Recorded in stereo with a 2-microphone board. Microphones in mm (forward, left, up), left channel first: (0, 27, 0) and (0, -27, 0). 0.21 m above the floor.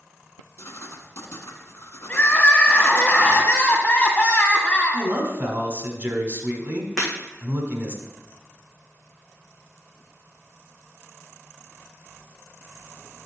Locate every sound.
0.6 s writing: 60° left (ahead or behind), 1.1 m
2.1 s crying: 30° left (ahead or behind), 1.5 m
4.9 s a man speaking: 35° right (ahead or behind), 1.4 m
7.0 s breaking glass: 5° left (ahead or behind), 4 m